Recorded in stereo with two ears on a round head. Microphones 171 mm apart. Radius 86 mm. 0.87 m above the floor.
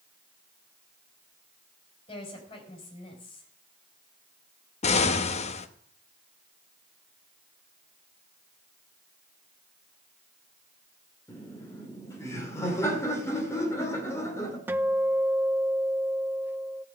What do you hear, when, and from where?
2.1 s a woman speaking: 25° left (ahead or behind), 4 m
4.8 s an explosion: 35° left (ahead or behind), 0.9 m
11.3 s laughter: 15° left (ahead or behind), 2.5 m
14.7 s a guitar: 10° right (ahead or behind), 0.5 m